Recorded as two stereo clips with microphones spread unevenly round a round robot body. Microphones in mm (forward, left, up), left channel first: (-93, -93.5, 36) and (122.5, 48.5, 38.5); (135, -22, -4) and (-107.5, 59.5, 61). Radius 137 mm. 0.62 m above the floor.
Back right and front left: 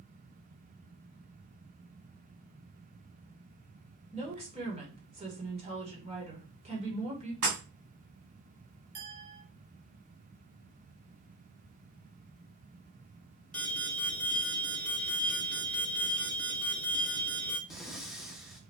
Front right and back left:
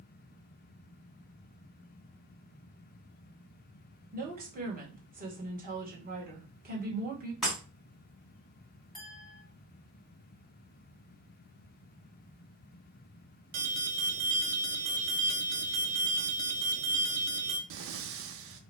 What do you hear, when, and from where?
4.1 s a woman speaking: 100° left, 2 m
7.4 s breaking glass: 70° left, 2.5 m
8.9 s a clink: 65° left, 2.5 m
13.5 s an alarm: 125° left, 0.7 m
17.7 s breathing: 120° left, 0.6 m